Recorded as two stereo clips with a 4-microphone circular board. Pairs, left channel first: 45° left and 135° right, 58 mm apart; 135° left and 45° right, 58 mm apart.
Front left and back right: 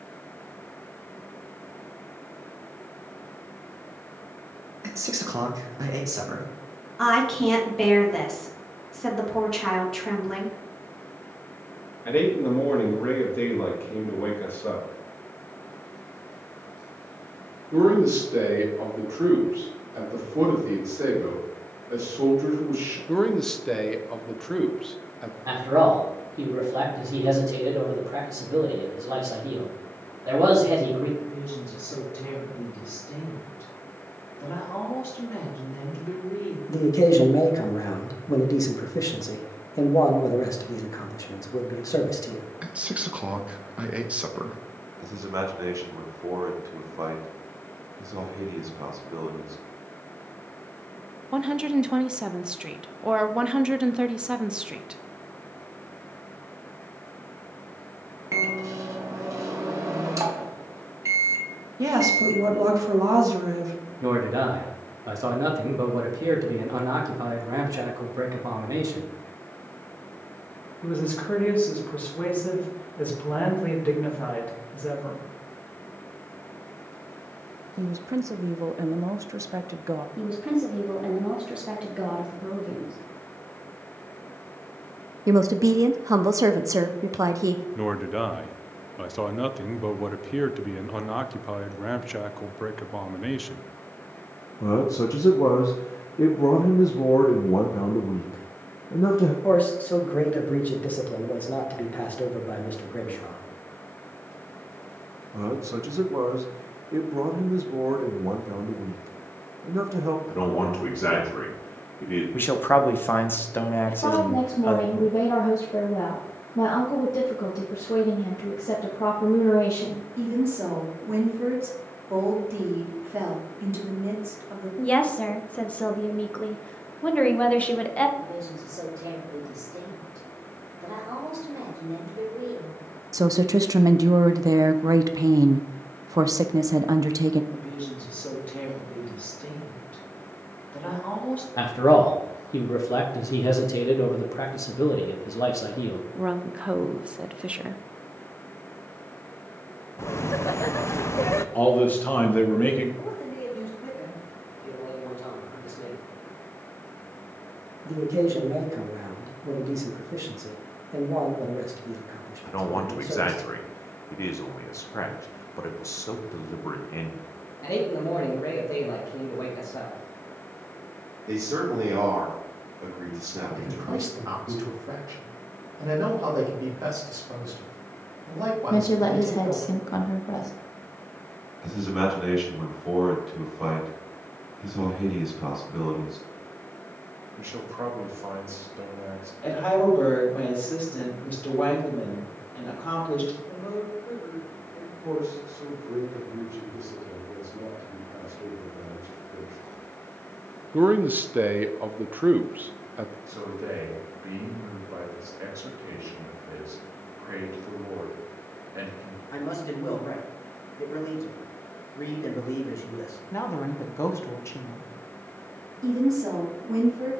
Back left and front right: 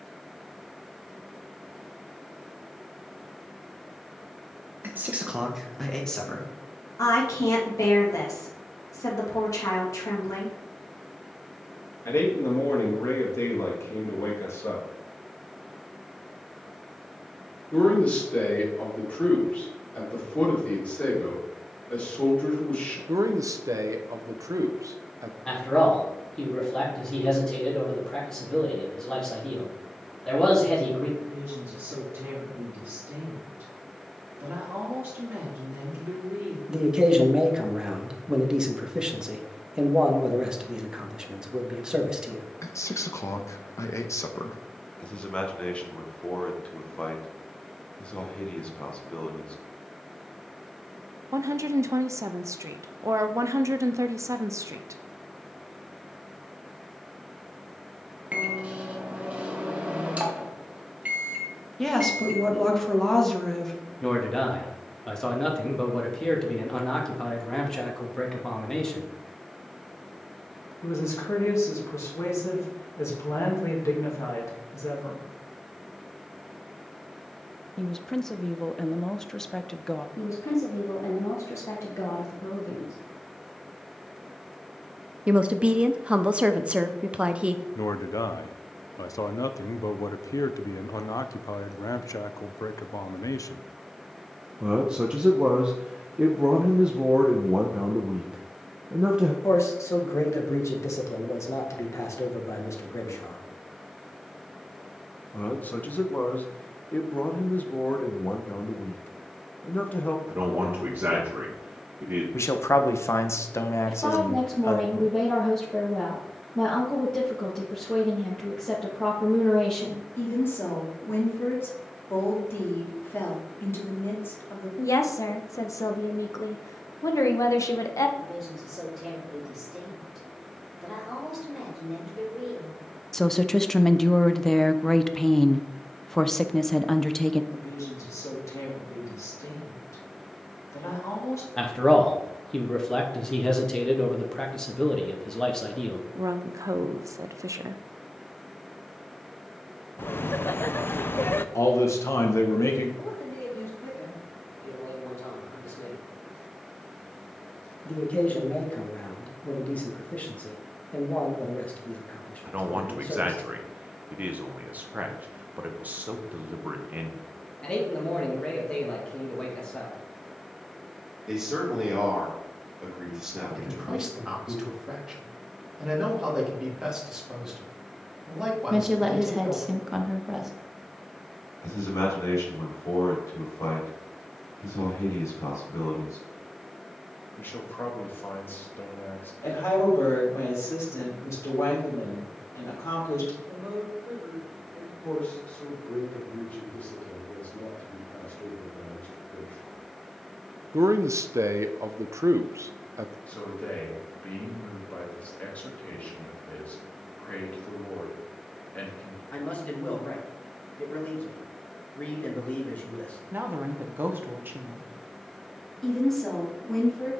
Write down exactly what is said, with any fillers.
At six o'clock I ate supper. "I can't bear this," said the poor child, trembling. At eight in the morning a ray of daylight came to wake us up. During the stay of the troops at the foot of the Otsego, the soldiers were sh- during the stay of the troops. At- After all, he would reflect as he hesitated over the practicability of his life's ideal, there was Hetty Green. Visions are so terribly distinct that I almost imagine them to be real. The occasion may come round when a decent proficiency in one or the rest of these accomplishments would be of service to you. At six o'clock I ate supper. As his imagination went forward to a fight, he saw hideous possibilities. one hundred twenty-seventh Street, or one hundred thirty-seventh Street. Yes, but what luck for Lazarev. Nor did I. I saw nothing but what appeared to be an unoccupied, ramshackle brick abomination. He was as courteous, as persuasive, as blandly dignified as ever. He was Prince of Evil and the most respected god. He was Prince of Evil and the most respected god of the Peruvians. Your most obedient, humble servant, sir, replied he. Nor did I. I saw nothing but what appeared to be an unoccupied, ramshackle brick abomination. But, such as it was, it brought him his board in one pound a week. Enough to... Of course, so great a breach of discipline was not to be passed over by Mister Grimshaw. But, such as it was, it brought him his board in one pound a week. Enough to help... I don't want to exaggerate. It... We shall probably find stone axes and... Next morning, we bade our host farewell. My uncle with difficulty persuading him to accept a proper remuneration. Even so, Winford's bold deed fell into the midst of the... Yes, sir, said Sylvia meekly, wondering whether she would ever... Visions are so terribly distinct that I almost imagine them to be real. So Sir Tristram endured their great pain, for sickness had undertaken... Visions are so terribly distinct that I almost... After all, he would reflect as he hesitated over the practicability of his life's ideal. Rum Cove, said Fisher. All this time they were making... The occasion may come round with a decent proficiency in one or the rest of these accomplishments. I don't want to exaggerate. It is only a scratch, but it was so deliberate and... At eight in the morning, a ray of daylight came to wake us up. They certainly are, agreed Snappy. And price them out into affection, and I know how they can be best disposed of. And likewise, Matthew let his head sink on her breast. As his imagination went forward to a fight, he saw hideous possibilities. We shall probably find stone axe. At Heidelberg, my assistant, Mister Wankelman, an accomplished... Of course, so great a breach of discipline was not to be passed over by Mister Grimshaw. During the stay of the troops at the... So they, being moved by this exhortation of his, prayed to the Lord, and he... I must and will pray. It relieves me. Read and believe as you listen. Now they're in the ghost watching. Even so, Winford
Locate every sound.
4.8 s a man speaking: 95° right, 1.5 m; by 6.5 s 160° right, 2 m
7.0 s a woman speaking: 130° left, 2.5 m
12.1 s a man speaking: 100° left, 2 m
17.7 s a man speaking: 160° right, 3.5 m
23.1 s a man speaking: 35° right, 0.9 m
25.4 s a man speaking: 145° right, 3 m
31.2 s a woman speaking: 5° left, 2.5 m
36.7 s a man speaking: 30° left, 1.3 m
42.6 s a man speaking: 160° left, 1.0 m
45.0 s a man speaking: 155° right, 1.3 m
51.3 s a woman speaking: 60° right, 0.6 m
58.3 s a microwave: 110° right, 1.3 m
61.8 s a woman speaking: 145° right, 1.6 m
64.0 s a man speaking: 145° right, 1.8 m
70.8 s a woman speaking: 105° left, 2.5 m
77.8 s a woman speaking: 145° right, 0.6 m
80.2 s a woman speaking: 155° left, 1.4 m
85.3 s a woman speaking: 115° right, 0.6 m
87.8 s a man speaking: 135° left, 0.6 m
94.6 s a man speaking: 25° left, 0.7 m
99.4 s a man speaking: 105° left, 1.7 m
105.3 s a man speaking: 165° right, 1.0 m
110.3 s a man speaking: 10° left, 1.7 m
112.3 s a man speaking: 100° left, 0.9 m
113.9 s a woman speaking: 55° left, 1.5 m
120.2 s a woman speaking: straight behind, 2.5 m
124.8 s a woman speaking: 110° left, 1.0 m
128.2 s a woman speaking: 130° right, 4.5 m
133.1 s a woman speaking: 145° right, 0.6 m
137.5 s a woman speaking: 110° left, 2.5 m
141.6 s a man speaking: 55° left, 1.0 m
146.2 s a woman speaking: 65° right, 0.6 m
150.0 s laughter: 85° left, 0.5 m
151.6 s a man speaking: 105° left, 1.3 m
153.0 s a man speaking: 105° left, 3.5 m
157.8 s a man speaking: 160° right, 1.4 m
162.4 s a man speaking: 15° left, 1.1 m
167.6 s a man speaking: 60° left, 2 m
171.3 s a man speaking: 125° right, 2.5 m
173.6 s a man speaking: 125° right, 2.5 m
178.7 s a woman speaking: 40° left, 1.4 m
181.6 s a man speaking: 140° left, 3.5 m
187.4 s a man speaking: 175° right, 1.8 m
189.4 s a woman speaking: 110° left, 3.5 m
193.5 s a woman speaking: 10° left, 2.5 m
195.0 s a man speaking: 165° right, 4 m
200.7 s a man speaking: 75° right, 0.5 m
203.3 s a man speaking: 160° right, 2.5 m
209.3 s a man speaking: 70° left, 2 m
213.3 s a woman speaking: 5° left, 1.1 m
215.8 s a woman speaking: 140° right, 2.5 m